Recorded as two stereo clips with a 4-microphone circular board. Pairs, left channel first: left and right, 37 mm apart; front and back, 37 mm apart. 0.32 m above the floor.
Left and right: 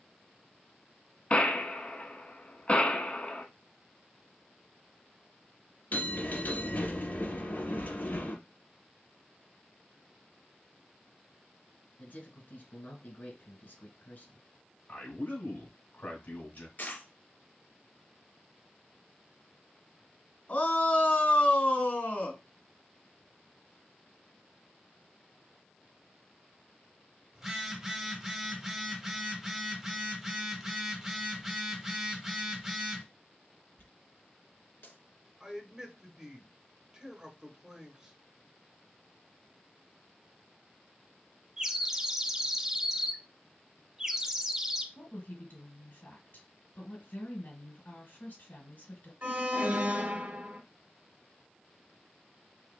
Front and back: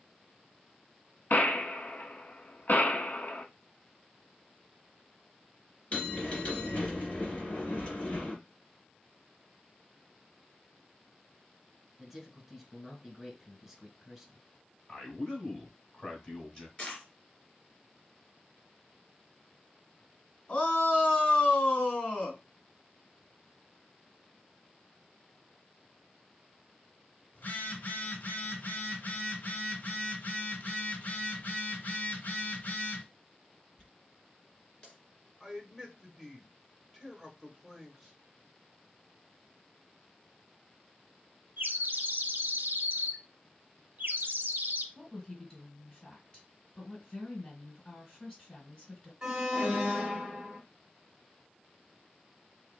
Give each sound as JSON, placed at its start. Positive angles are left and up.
{"t": 1.3, "sound": "a gunshot", "azimuth_deg": 35, "distance_m": 0.8}
{"t": 5.9, "sound": "a bell", "azimuth_deg": 55, "distance_m": 2.5}
{"t": 12.0, "sound": "a man speaking", "azimuth_deg": 90, "distance_m": 1.9}
{"t": 14.9, "sound": "a man speaking", "azimuth_deg": 70, "distance_m": 2.0}
{"t": 16.8, "sound": "a dropped coin", "azimuth_deg": 60, "distance_m": 2.0}
{"t": 20.5, "sound": "a shout", "azimuth_deg": 50, "distance_m": 2.5}
{"t": 27.4, "sound": "a phone buzzing", "azimuth_deg": -15, "distance_m": 1.1}
{"t": 33.8, "sound": "a dropped coin", "azimuth_deg": 65, "distance_m": 2.5}
{"t": 35.4, "sound": "a man speaking", "azimuth_deg": -110, "distance_m": 1.3}
{"t": 41.6, "sound": "a bird", "azimuth_deg": -160, "distance_m": 0.7}
{"t": 45.0, "sound": "a woman speaking", "azimuth_deg": 65, "distance_m": 3.0}
{"t": 49.2, "sound": "an alarm", "azimuth_deg": -115, "distance_m": 1.2}